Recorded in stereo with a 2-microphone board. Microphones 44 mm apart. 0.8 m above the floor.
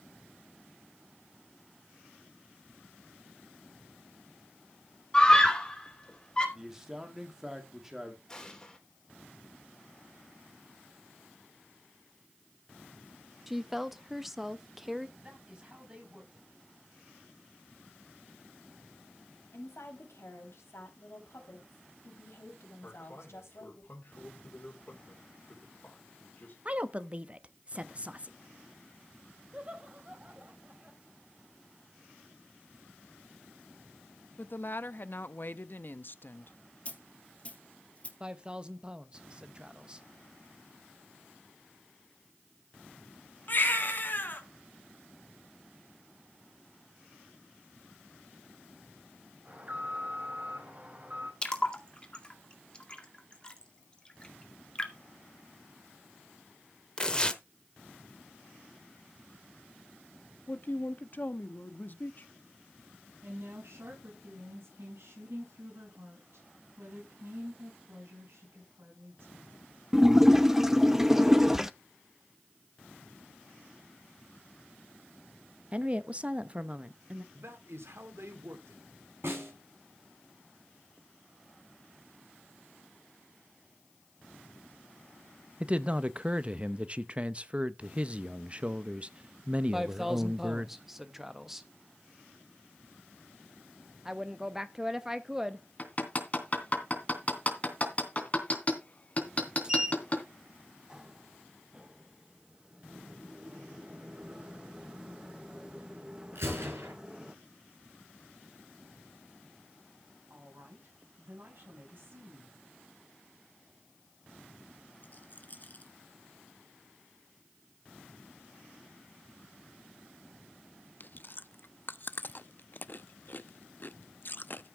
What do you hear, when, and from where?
5.1 s a scream: 20° left (ahead or behind), 3.5 m
6.5 s a man speaking: 10° right (ahead or behind), 2 m
8.3 s an explosion: 15° left (ahead or behind), 3 m
13.5 s a woman speaking: 5° right (ahead or behind), 0.8 m
15.2 s a man speaking: 25° right (ahead or behind), 6.5 m
19.5 s a woman speaking: 85° left, 5 m
22.8 s a man speaking: 50° left (ahead or behind), 3 m
26.6 s a woman speaking: 30° right (ahead or behind), 0.9 m
29.5 s laughter: 30° right (ahead or behind), 1.2 m
34.4 s a woman speaking: 50° left (ahead or behind), 0.7 m
36.9 s a dropped coin: 30° left (ahead or behind), 2 m
38.2 s a man speaking: 20° right (ahead or behind), 1.0 m
43.5 s a baby crying: 50° left (ahead or behind), 3 m
49.5 s an alarm: 35° right (ahead or behind), 4.5 m
51.4 s a splash: 20° left (ahead or behind), 2 m
57.0 s tearing paper: 20° left (ahead or behind), 1.2 m
60.5 s a man speaking: 45° left (ahead or behind), 1.2 m
63.2 s a woman speaking: 65° right (ahead or behind), 5.5 m
69.9 s a splash: 10° right (ahead or behind), 0.7 m
75.7 s a woman speaking: 30° right (ahead or behind), 0.9 m
77.3 s a man speaking: 75° right (ahead or behind), 2 m
79.2 s a snare drum: 65° right (ahead or behind), 6.5 m
85.6 s a man speaking: 30° right (ahead or behind), 0.7 m
89.7 s a man speaking: 5° right (ahead or behind), 1.3 m
94.0 s a woman speaking: 10° right (ahead or behind), 0.8 m
95.8 s hammering: 35° left (ahead or behind), 3 m
99.6 s a sliding door: 20° right (ahead or behind), 0.8 m
106.3 s a gunshot: 75° right (ahead or behind), 7 m
110.3 s a woman speaking: 55° right (ahead or behind), 6 m
115.0 s a rattle: 45° left (ahead or behind), 2 m
121.0 s chewing: 50° left (ahead or behind), 0.5 m